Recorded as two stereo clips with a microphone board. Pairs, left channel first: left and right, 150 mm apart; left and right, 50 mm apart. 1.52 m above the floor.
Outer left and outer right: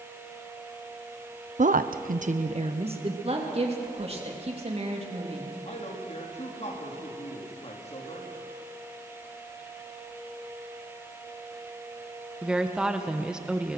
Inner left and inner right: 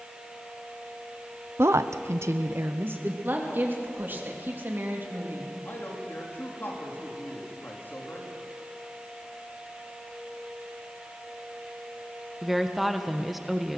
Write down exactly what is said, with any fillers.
But, continued Aramis, the blood gives the push that keeps a marriage moving. I note here two coppers was used, cried Silver. The very thought of them is odious.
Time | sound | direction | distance
1.6 | a woman speaking | 55° right (ahead or behind) | 0.7 m
3.2 | a woman speaking | 45° right (ahead or behind) | 3 m
5.7 | a man speaking | 45° left (ahead or behind) | 3.5 m
12.4 | a woman speaking | 5° right (ahead or behind) | 1.3 m